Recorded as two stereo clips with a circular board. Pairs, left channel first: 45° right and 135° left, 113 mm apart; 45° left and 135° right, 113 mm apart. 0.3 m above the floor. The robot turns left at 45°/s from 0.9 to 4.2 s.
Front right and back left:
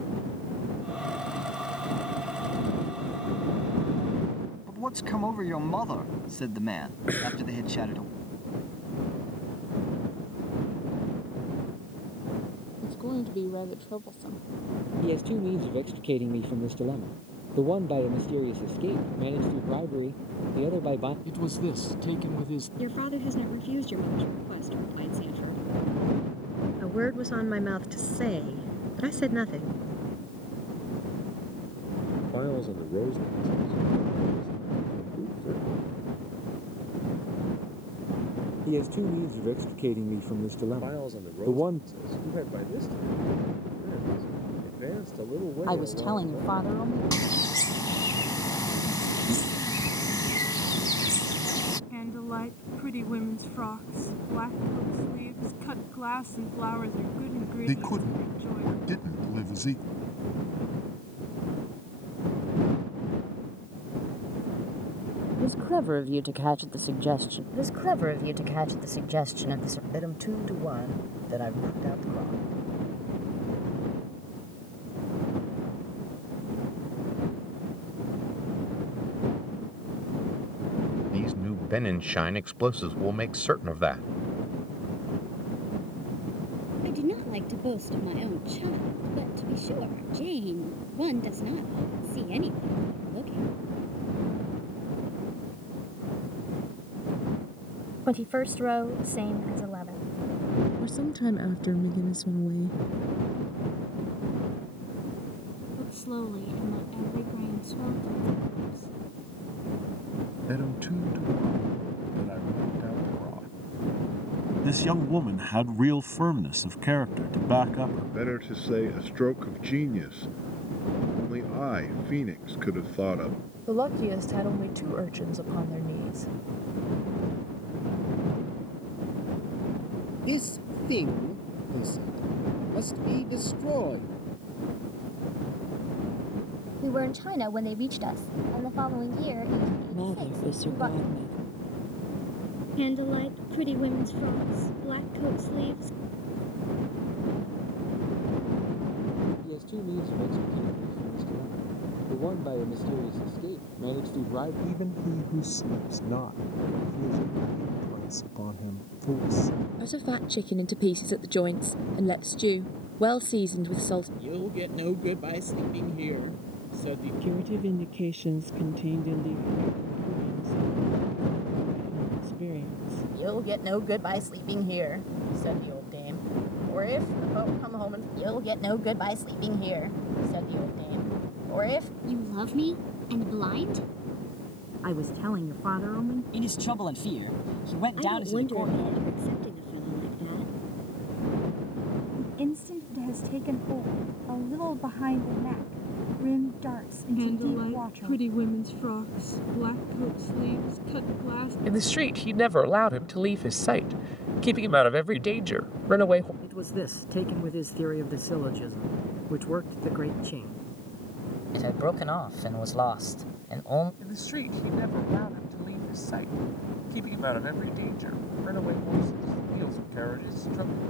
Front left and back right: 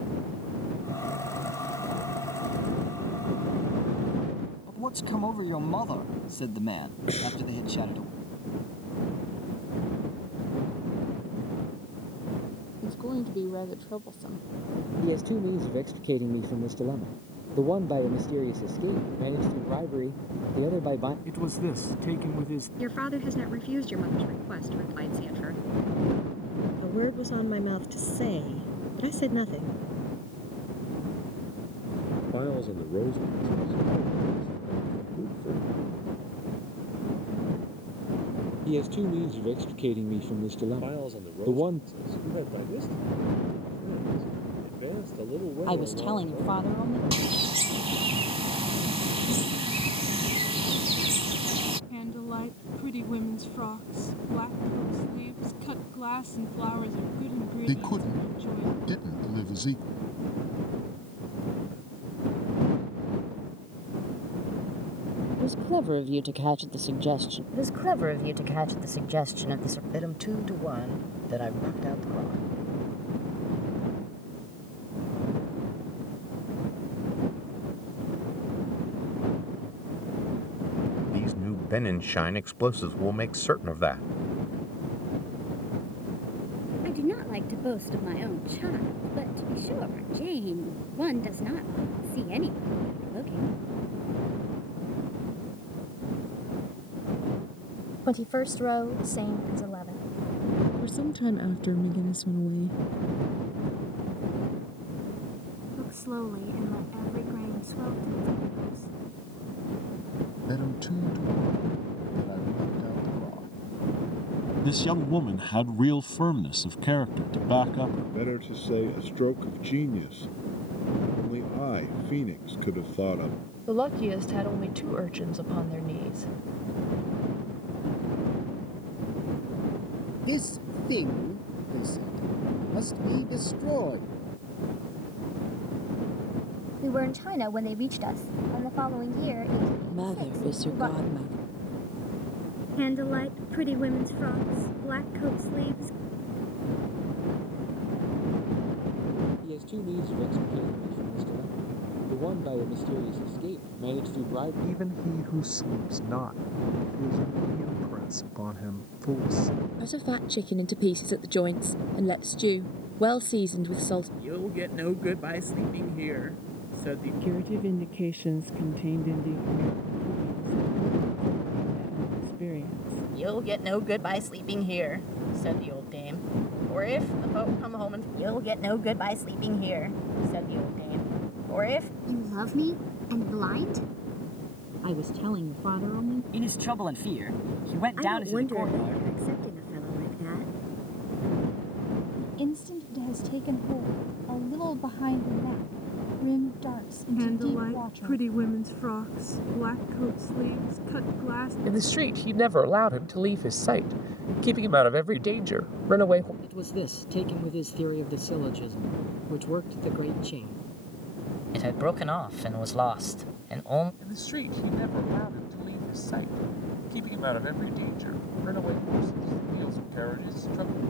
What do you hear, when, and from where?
4.7 s a man speaking: 35° left
7.1 s breathing: 30° left
12.8 s a woman speaking: 5° right
15.0 s a man speaking: 170° left
21.2 s a man speaking: 25° right
22.8 s a woman speaking: 35° right
26.8 s a woman speaking: 50° left
32.3 s a man speaking: straight ahead
38.7 s a man speaking: 160° right
40.8 s a man speaking: 170° right
45.7 s a woman speaking: 10° left
47.1 s a bird: 100° right
51.9 s a woman speaking: 25° left
57.7 s a man speaking: 10° left
65.4 s a woman speaking: 155° right
67.5 s a woman speaking: straight behind
69.9 s a man speaking: 150° left
81.1 s a man speaking: 75° left
86.8 s a woman speaking: 150° left
98.1 s a woman speaking: 70° left
100.8 s a woman speaking: 5° left
105.8 s a woman speaking: 70° right
110.5 s a man speaking: 65° left
114.6 s a man speaking: 70° left
118.1 s a man speaking: 55° left
123.7 s a woman speaking: 155° left
130.3 s a man speaking: 5° right
136.8 s a woman speaking: 175° left
139.9 s a woman speaking: 50° right
142.8 s a woman speaking: 25° right
149.4 s a man speaking: 100° right
154.6 s a man speaking: 55° right
159.8 s a woman speaking: straight ahead
164.2 s a man speaking: 150° left
167.2 s a woman speaking: 150° left
173.1 s a man speaking: 130° left
178.2 s a man speaking: 15° right
182.1 s a woman speaking: 165° left
184.8 s a woman speaking: 155° right
186.3 s a man speaking: 65° right
188.0 s a woman speaking: 65° right
192.2 s a woman speaking: 70° left
197.2 s a woman speaking: 20° right
201.7 s a woman speaking: 140° right
206.4 s a man speaking: 25° left
211.5 s a man speaking: 50° right
214.0 s a woman speaking: straight ahead